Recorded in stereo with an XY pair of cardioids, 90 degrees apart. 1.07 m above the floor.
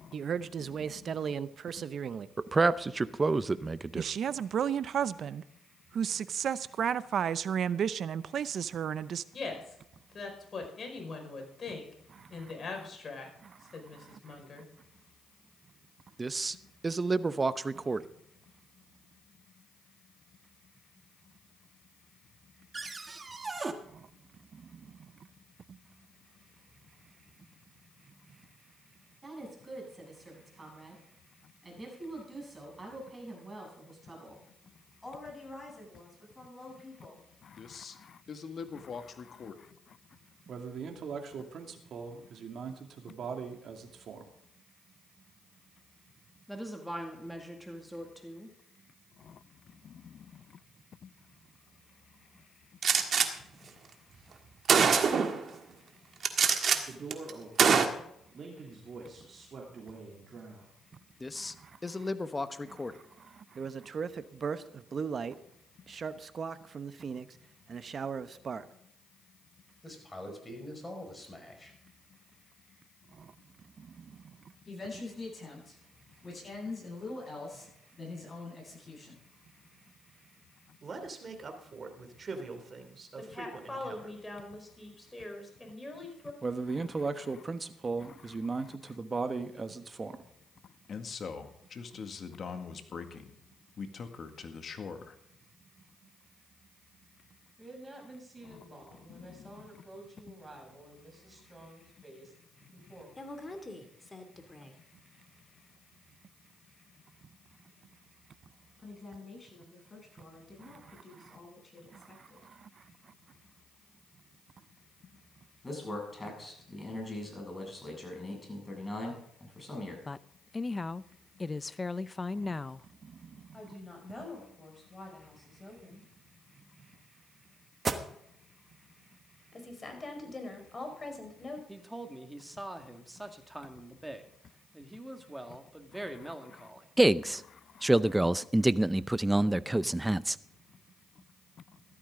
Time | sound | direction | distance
0.1 | a man speaking | 60° right | 0.7 m
2.4 | a man speaking | 35° right | 0.6 m
4.0 | a woman speaking | 65° right | 0.6 m
9.3 | a woman speaking | 40° left | 5.5 m
16.2 | a man speaking | 35° right | 0.7 m
22.7 | a cupboard door | 35° right | 1.6 m
29.2 | a woman speaking | 25° right | 7.5 m
35.0 | a woman speaking | 15° left | 8.5 m
37.6 | a man speaking | 50° left | 1.8 m
40.5 | a man speaking | 70° right | 2.5 m
46.5 | a woman speaking | 10° right | 2 m
52.8 | a gunshot | 60° right | 1.6 m
56.9 | a man speaking | 55° right | 3 m
61.2 | a man speaking | 15° left | 1.1 m
63.5 | a man speaking | 50° right | 0.9 m
69.8 | a man speaking | 10° left | 5.5 m
74.7 | a man speaking | 30° left | 10 m
80.8 | a man speaking | 45° right | 3 m
83.2 | a woman speaking | 10° left | 4.5 m
86.4 | a man speaking | 35° right | 1.2 m
90.9 | a man speaking | 50° left | 1.9 m
97.6 | a woman speaking | 20° right | 7 m
103.2 | a woman speaking | 20° left | 3 m
108.8 | a woman speaking | 20° left | 8.5 m
115.6 | a man speaking | 15° left | 7.5 m
120.0 | a woman speaking | 20° left | 0.6 m
123.5 | a woman speaking | 15° left | 6.5 m
127.8 | an alarm | 40° right | 1.2 m
129.5 | a woman speaking | 25° left | 5 m
131.7 | a man speaking | 15° right | 2.0 m
137.0 | a man speaking | 15° right | 0.6 m